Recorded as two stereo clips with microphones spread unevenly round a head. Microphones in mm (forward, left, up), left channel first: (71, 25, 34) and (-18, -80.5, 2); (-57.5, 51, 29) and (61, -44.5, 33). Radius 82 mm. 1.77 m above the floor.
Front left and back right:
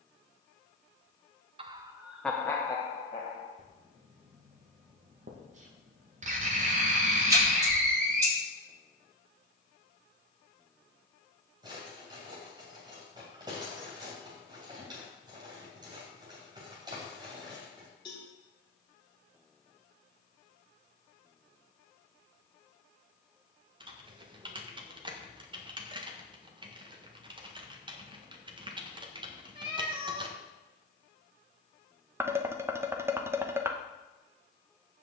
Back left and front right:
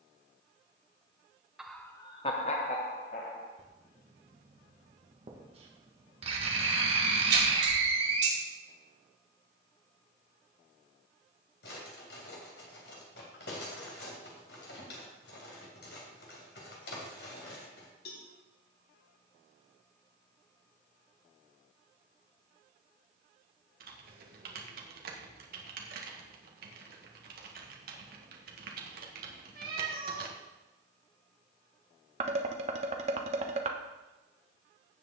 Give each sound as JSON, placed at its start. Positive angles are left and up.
{"t": 1.6, "sound": "laughter", "azimuth_deg": -115, "distance_m": 0.7}
{"t": 3.6, "sound": "writing", "azimuth_deg": -95, "distance_m": 2.0}
{"t": 7.3, "sound": "a splash", "azimuth_deg": -60, "distance_m": 6.0}
{"t": 11.6, "sound": "a drawer", "azimuth_deg": 160, "distance_m": 3.0}
{"t": 18.1, "sound": "a cowbell", "azimuth_deg": 115, "distance_m": 2.5}
{"t": 23.8, "sound": "typing on a keyboard", "azimuth_deg": -70, "distance_m": 1.7}
{"t": 29.6, "sound": "a cat meowing", "azimuth_deg": -75, "distance_m": 4.0}
{"t": 32.2, "sound": "dishes clattering", "azimuth_deg": -50, "distance_m": 1.0}